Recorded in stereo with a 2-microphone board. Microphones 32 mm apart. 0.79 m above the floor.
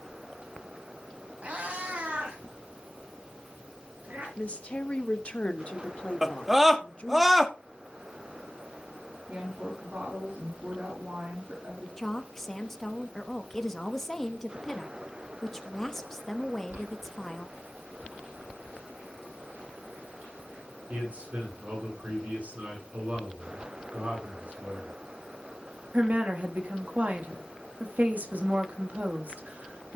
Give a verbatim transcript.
Miss Terry returned to the play box. Ah! Ah! He uncorked bottles and poured out wine for every chalk, sandstone, or oak. It is all the same to the Pinnock, which rasps them away with its file. He had spent all the previous night alone. God knows where. Her manner had become quieter. Her face was more composed.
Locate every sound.
1.4 s a cat meowing: 55° right (ahead or behind), 2.5 m; by 4.3 s 70° right (ahead or behind), 6.5 m
4.4 s a woman speaking: 40° left (ahead or behind), 1.3 m
6.2 s a scream: 5° right (ahead or behind), 1.3 m
9.3 s a woman speaking: 55° right (ahead or behind), 6.5 m
12.0 s a woman speaking: 15° left (ahead or behind), 0.9 m
16.7 s boiling: 65° right (ahead or behind), 9 m
20.9 s a man speaking: 55° right (ahead or behind), 8 m
25.9 s a woman speaking: 55° right (ahead or behind), 1.2 m